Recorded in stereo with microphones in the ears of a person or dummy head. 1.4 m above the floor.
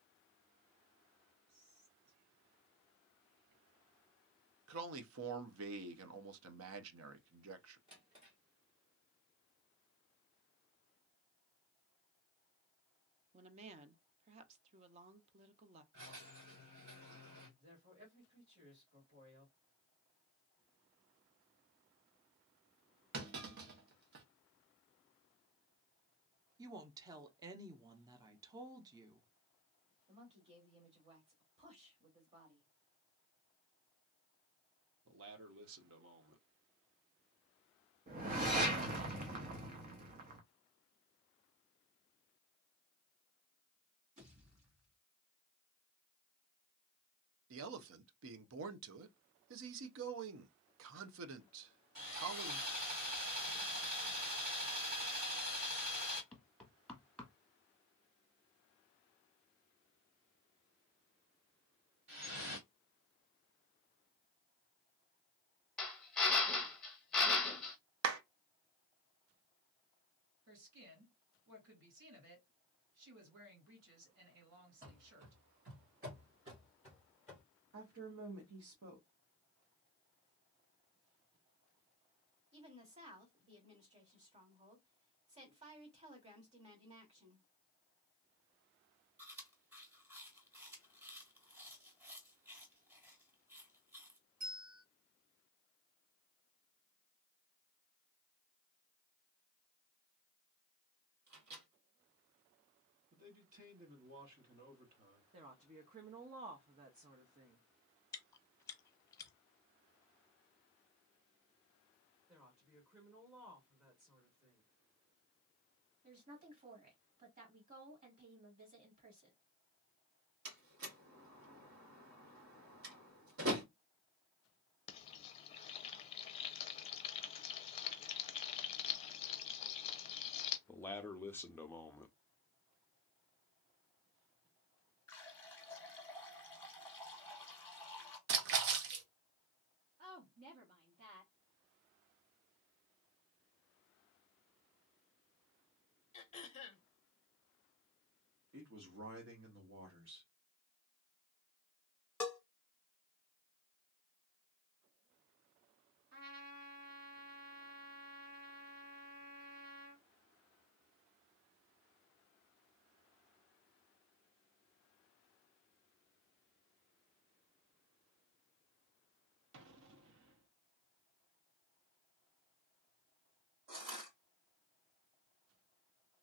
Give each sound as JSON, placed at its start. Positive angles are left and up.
{"t": 1.5, "sound": "whispering", "side_deg": -70, "distance_m": 2.5}
{"t": 4.7, "sound": "a man speaking", "side_deg": -80, "distance_m": 0.7}
{"t": 7.9, "sound": "a drawer", "side_deg": -25, "distance_m": 1.2}
{"t": 13.3, "sound": "a woman speaking", "side_deg": -35, "distance_m": 0.6}
{"t": 15.9, "sound": "a squeak", "side_deg": -65, "distance_m": 2.0}
{"t": 17.6, "sound": "a man speaking", "side_deg": -55, "distance_m": 1.9}
{"t": 23.1, "sound": "a clunk", "side_deg": -55, "distance_m": 1.0}
{"t": 26.6, "sound": "a woman speaking", "side_deg": -25, "distance_m": 0.6}
{"t": 30.1, "sound": "a woman speaking", "side_deg": -30, "distance_m": 1.3}
{"t": 35.0, "sound": "a man speaking", "side_deg": -70, "distance_m": 0.9}
{"t": 38.1, "sound": "a whoosh", "side_deg": -45, "distance_m": 0.8}
{"t": 44.2, "sound": "a pop", "side_deg": -45, "distance_m": 1.9}
{"t": 47.5, "sound": "a man speaking", "side_deg": -75, "distance_m": 0.6}
{"t": 52.0, "sound": "sawing", "side_deg": -50, "distance_m": 2.0}
{"t": 56.3, "sound": "knocking", "side_deg": 5, "distance_m": 1.4}
{"t": 62.1, "sound": "dripping", "side_deg": -25, "distance_m": 1.3}
{"t": 65.8, "sound": "a drill", "side_deg": 0, "distance_m": 0.9}
{"t": 68.0, "sound": "a clap", "side_deg": -85, "distance_m": 0.6}
{"t": 70.5, "sound": "a woman speaking", "side_deg": -70, "distance_m": 2.5}
{"t": 74.8, "sound": "running footsteps", "side_deg": -45, "distance_m": 1.9}
{"t": 77.7, "sound": "a woman speaking", "side_deg": -75, "distance_m": 1.1}
{"t": 82.5, "sound": "a woman speaking", "side_deg": -30, "distance_m": 1.2}
{"t": 89.2, "sound": "chewing", "side_deg": -10, "distance_m": 1.3}
{"t": 94.4, "sound": "a bell", "side_deg": -40, "distance_m": 2.0}
{"t": 101.3, "sound": "a microwave", "side_deg": -60, "distance_m": 1.5}
{"t": 103.1, "sound": "a man speaking", "side_deg": -45, "distance_m": 1.0}
{"t": 105.3, "sound": "a woman speaking", "side_deg": -35, "distance_m": 0.6}
{"t": 108.1, "sound": "chewing", "side_deg": 15, "distance_m": 0.8}
{"t": 112.3, "sound": "a woman speaking", "side_deg": -15, "distance_m": 1.0}
{"t": 116.0, "sound": "a woman speaking", "side_deg": -45, "distance_m": 1.8}
{"t": 120.5, "sound": "a door slam", "side_deg": -70, "distance_m": 1.7}
{"t": 124.9, "sound": "frying", "side_deg": 30, "distance_m": 0.5}
{"t": 130.7, "sound": "a man speaking", "side_deg": 5, "distance_m": 0.6}
{"t": 135.1, "sound": "a running tap", "side_deg": 10, "distance_m": 1.1}
{"t": 138.3, "sound": "a splash", "side_deg": -60, "distance_m": 0.6}
{"t": 140.0, "sound": "a woman speaking", "side_deg": -50, "distance_m": 1.1}
{"t": 146.1, "sound": "throat clearing", "side_deg": 30, "distance_m": 0.7}
{"t": 148.5, "sound": "a man speaking", "side_deg": -65, "distance_m": 1.1}
{"t": 152.2, "sound": "a bell", "side_deg": 5, "distance_m": 0.7}
{"t": 156.1, "sound": "a trumpet", "side_deg": -60, "distance_m": 2.5}
{"t": 169.5, "sound": "an explosion", "side_deg": -70, "distance_m": 0.8}
{"t": 173.7, "sound": "crushing", "side_deg": -50, "distance_m": 2.0}